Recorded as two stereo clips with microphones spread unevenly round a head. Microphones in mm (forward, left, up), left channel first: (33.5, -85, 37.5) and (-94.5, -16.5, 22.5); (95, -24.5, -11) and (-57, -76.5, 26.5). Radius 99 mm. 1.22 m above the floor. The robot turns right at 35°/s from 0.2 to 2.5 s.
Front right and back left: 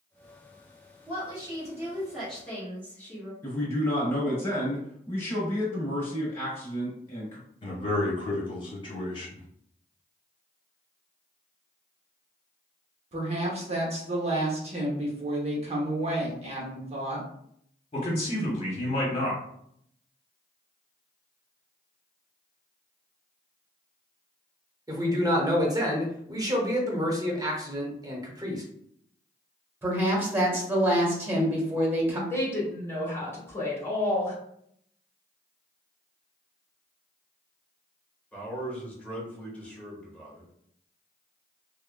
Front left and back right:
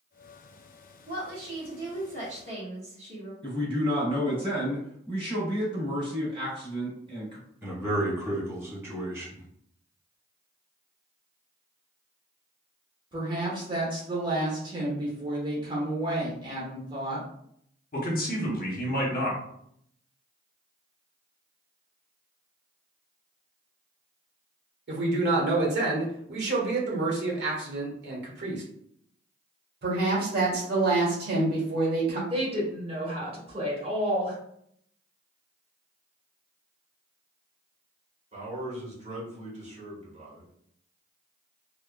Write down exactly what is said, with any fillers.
If we do not know its end, we shall be at the mercy of accident and in a very critical situation. Perhaps that's the last hymn before they come away, Adam thought. Well, conceivably, he might not. If we do not know its end, we shall be at the mercy of accident and caprice. Perhaps that's the last hymn before they come. They didn't know how to play at all. Bowers is dreadfully disturbed about it.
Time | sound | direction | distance
1.1 | a woman speaking | 160° right | 1.4 m
3.4 | a man speaking | 105° right | 1.9 m
7.6 | a man speaking | 85° right | 1.7 m
13.1 | a woman speaking | 130° left | 0.9 m
17.9 | a man speaking | 25° left | 1.0 m
24.9 | a man speaking | 150° right | 1.1 m
29.8 | a woman speaking | 135° right | 1.4 m
32.3 | a woman speaking | 105° right | 1.7 m
38.3 | a man speaking | 110° right | 1.5 m